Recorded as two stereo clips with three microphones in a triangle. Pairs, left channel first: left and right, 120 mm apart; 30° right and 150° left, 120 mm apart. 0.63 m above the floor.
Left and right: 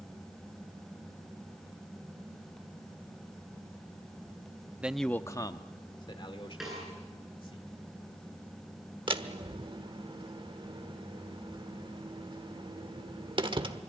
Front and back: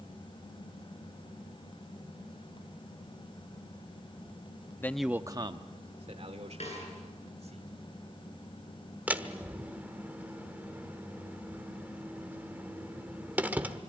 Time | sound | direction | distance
4.8 | a man speaking | 35° right | 0.6 m
6.6 | a snare drum | 5° right | 9.5 m
9.1 | a door slam | 135° right | 1.2 m